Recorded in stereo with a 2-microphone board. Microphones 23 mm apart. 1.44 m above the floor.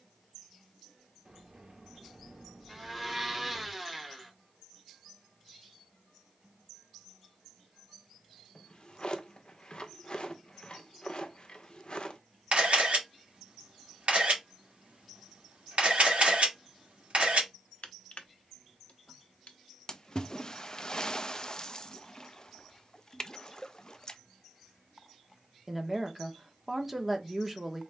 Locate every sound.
1.2 s a sliding door: 60° right (ahead or behind), 3 m
2.7 s a blender: 10° right (ahead or behind), 0.9 m
8.6 s a drawer: 45° left (ahead or behind), 0.7 m
12.5 s a camera shutter: 70° right (ahead or behind), 2 m
17.8 s crushing: 60° left (ahead or behind), 0.8 m
19.9 s a splash: 30° left (ahead or behind), 0.5 m
25.7 s a woman speaking: 10° right (ahead or behind), 1.2 m